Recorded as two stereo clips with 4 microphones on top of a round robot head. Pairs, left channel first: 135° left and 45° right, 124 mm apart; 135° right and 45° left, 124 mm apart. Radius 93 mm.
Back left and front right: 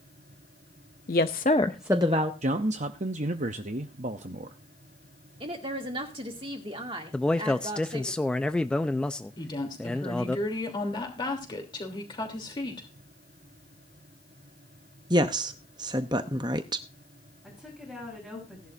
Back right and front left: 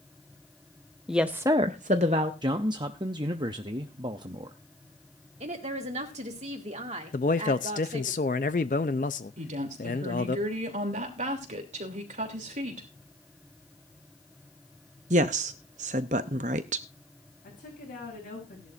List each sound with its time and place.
1.1 s a woman speaking: 135° left, 1.0 m; by 2.3 s 5° right, 1.1 m
2.4 s a man speaking: 10° right, 0.6 m
5.4 s a woman speaking: 5° left, 2 m
7.1 s a man speaking: 145° right, 0.6 m
9.4 s a woman speaking: 75° left, 3 m
15.1 s a woman speaking: 15° left, 0.7 m
17.4 s a woman speaking: 140° right, 8 m